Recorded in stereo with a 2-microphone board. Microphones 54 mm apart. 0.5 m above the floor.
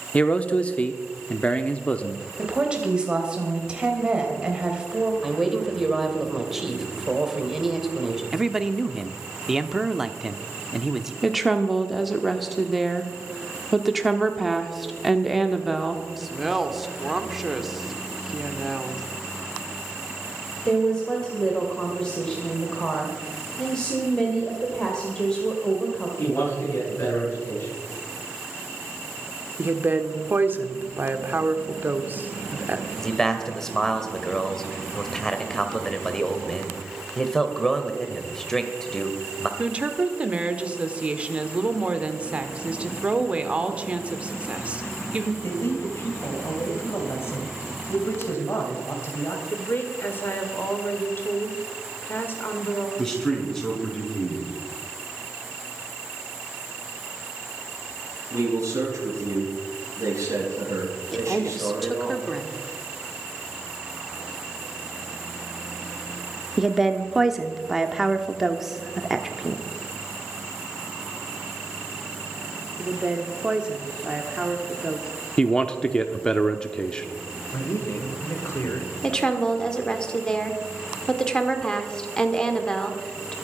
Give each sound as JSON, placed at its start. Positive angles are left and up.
{"t": 0.1, "sound": "a man speaking", "side_deg": 25, "distance_m": 0.7}
{"t": 2.4, "sound": "a woman speaking", "side_deg": -20, "distance_m": 3.0}
{"t": 5.2, "sound": "a woman speaking", "side_deg": -5, "distance_m": 2.0}
{"t": 8.3, "sound": "a man speaking", "side_deg": -5, "distance_m": 0.7}
{"t": 11.2, "sound": "a woman speaking", "side_deg": 0, "distance_m": 0.9}
{"t": 16.2, "sound": "a woman speaking", "side_deg": -5, "distance_m": 1.3}
{"t": 20.6, "sound": "a woman speaking", "side_deg": 15, "distance_m": 1.9}
{"t": 26.2, "sound": "a man speaking", "side_deg": 45, "distance_m": 7.0}
{"t": 29.6, "sound": "a woman speaking", "side_deg": -35, "distance_m": 1.1}
{"t": 33.0, "sound": "a man speaking", "side_deg": 10, "distance_m": 1.7}
{"t": 39.6, "sound": "a woman speaking", "side_deg": -20, "distance_m": 1.2}
{"t": 45.4, "sound": "a man speaking", "side_deg": 50, "distance_m": 3.5}
{"t": 49.5, "sound": "a woman speaking", "side_deg": 40, "distance_m": 2.0}
{"t": 53.0, "sound": "a man speaking", "side_deg": 10, "distance_m": 5.0}
{"t": 58.3, "sound": "a man speaking", "side_deg": -65, "distance_m": 8.5}
{"t": 61.1, "sound": "a woman speaking", "side_deg": 0, "distance_m": 1.4}
{"t": 66.6, "sound": "a woman speaking", "side_deg": -5, "distance_m": 0.7}
{"t": 72.8, "sound": "a woman speaking", "side_deg": -15, "distance_m": 1.1}
{"t": 75.4, "sound": "a man speaking", "side_deg": 15, "distance_m": 0.7}
{"t": 77.5, "sound": "a man speaking", "side_deg": 50, "distance_m": 2.0}
{"t": 79.0, "sound": "a woman speaking", "side_deg": 15, "distance_m": 1.5}